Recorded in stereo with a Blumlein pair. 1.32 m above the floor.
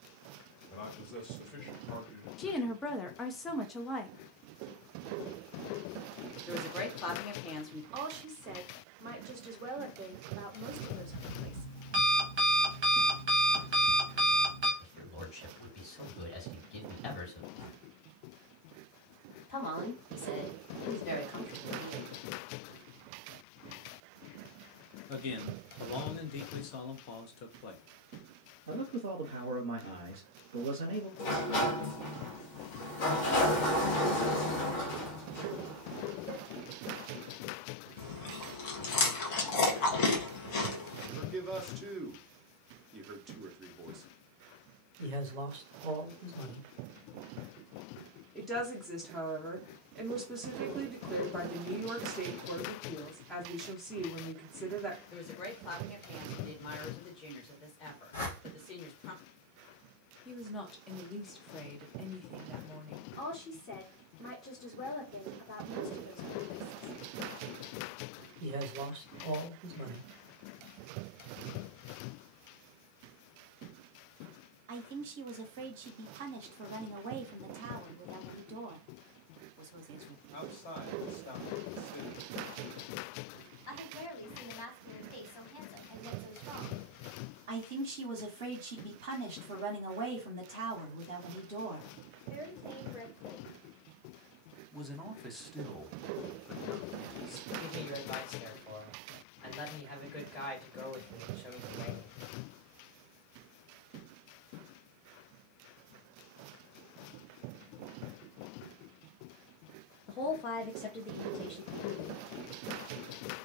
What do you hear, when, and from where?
0.7 s a man speaking: 20° left, 1.1 m
2.4 s a woman speaking: 15° left, 0.5 m
6.5 s a woman speaking: 30° left, 0.8 m
7.9 s a woman speaking: 35° right, 0.8 m
10.7 s an alarm clock: 45° right, 1.1 m
14.8 s a man speaking: 35° left, 1.5 m
17.5 s a whoosh: 40° right, 1.1 m
19.5 s a woman speaking: 45° left, 1.4 m
25.1 s a man speaking: 45° left, 0.7 m
28.7 s a man speaking: 60° right, 0.6 m
31.2 s a sliding door: 50° left, 0.9 m
38.0 s chewing: 50° left, 0.7 m
41.2 s a man speaking: 25° right, 0.7 m
45.0 s a man speaking: 45° right, 1.0 m
48.4 s a woman speaking: straight ahead, 0.7 m
55.1 s a woman speaking: 30° left, 1.2 m
58.1 s a whoosh: 65° left, 0.9 m
60.2 s a woman speaking: 15° left, 0.7 m
63.2 s a woman speaking: 40° left, 1.2 m
68.4 s a man speaking: 35° right, 0.9 m
74.7 s a man speaking: 50° right, 0.6 m
80.3 s a man speaking: 55° left, 1.3 m
83.7 s a woman speaking: 30° left, 1.5 m
87.5 s a man speaking: 50° right, 0.8 m
92.3 s a woman speaking: 25° left, 1.2 m
94.7 s a man speaking: 5° left, 0.7 m
97.6 s a man speaking: 35° left, 1.3 m
110.1 s a woman speaking: 35° left, 0.6 m